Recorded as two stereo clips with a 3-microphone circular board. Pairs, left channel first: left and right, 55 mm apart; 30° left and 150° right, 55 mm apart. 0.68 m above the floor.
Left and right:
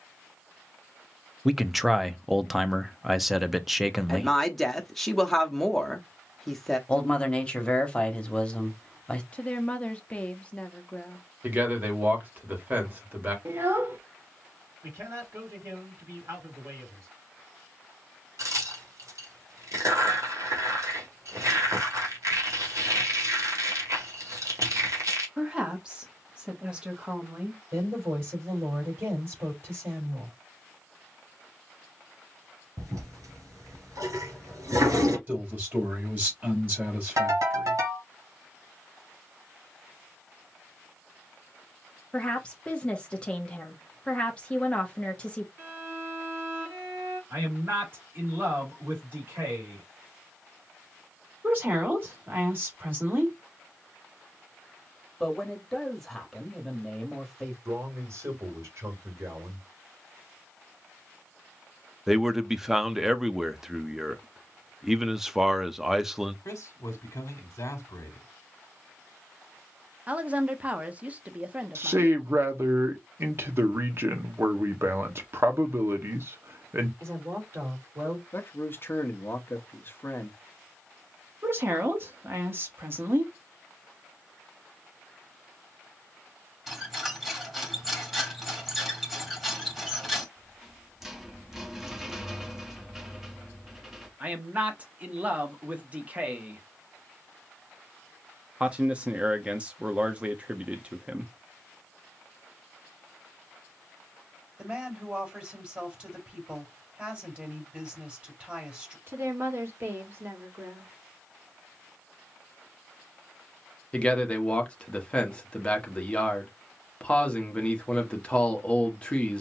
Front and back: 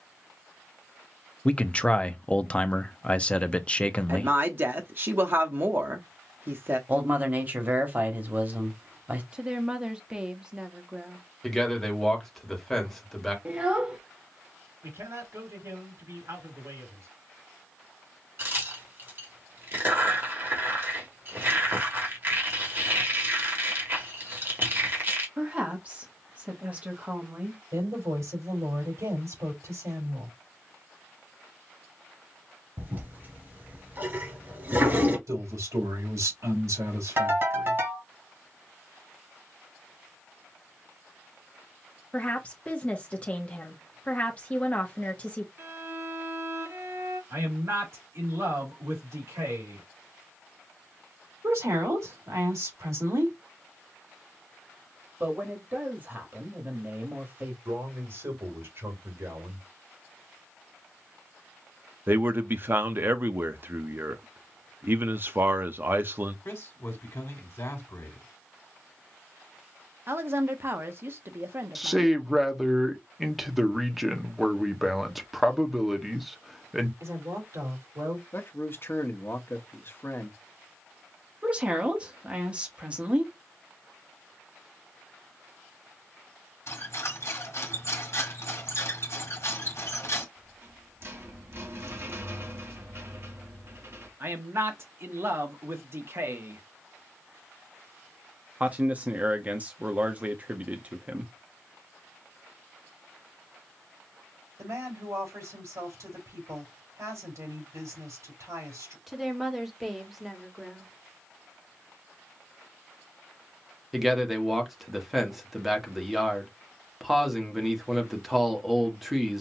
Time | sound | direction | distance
1.4 | a man speaking | 10° right | 0.5 m
4.1 | a woman speaking | 175° left | 0.9 m
6.9 | a man speaking | 160° left | 1.2 m
9.3 | a woman speaking | 145° left | 0.8 m
11.4 | a man speaking | 50° right | 1.6 m
13.4 | a child speaking | 95° right | 0.7 m
14.8 | a man speaking | 125° right | 4 m
18.4 | a crack | 105° right | 1.6 m
25.4 | a woman speaking | 140° right | 1.0 m
27.7 | a woman speaking | 130° right | 4 m
32.8 | a toilet flushing | 100° right | 2 m
35.3 | a man speaking | 145° right | 3 m
37.2 | a ringtone | 105° right | 2.5 m
42.1 | a woman speaking | 50° left | 0.9 m
45.6 | a violin | 135° right | 2 m
47.3 | a man speaking | 140° right | 2.5 m
51.4 | a woman speaking | 140° right | 2.5 m
55.2 | a man speaking | 175° left | 1.6 m
57.6 | a man speaking | 120° right | 2.5 m
62.1 | a man speaking | 170° right | 0.6 m
66.5 | a man speaking | 65° left | 1.5 m
70.1 | a woman speaking | 145° right | 0.8 m
71.8 | a man speaking | 65° right | 0.9 m
77.0 | a woman speaking | 125° right | 3 m
78.3 | a man speaking | 55° left | 1.0 m
81.4 | a woman speaking | 90° right | 1.4 m
86.7 | a squeak | 5° right | 1.6 m
90.4 | a rattle | 170° right | 0.9 m
94.2 | a man speaking | 145° right | 1.1 m
98.6 | a man speaking | 130° right | 0.5 m
104.6 | a woman speaking | 155° right | 3 m
109.1 | a woman speaking | 65° right | 1.5 m
113.9 | a man speaking | 130° left | 1.1 m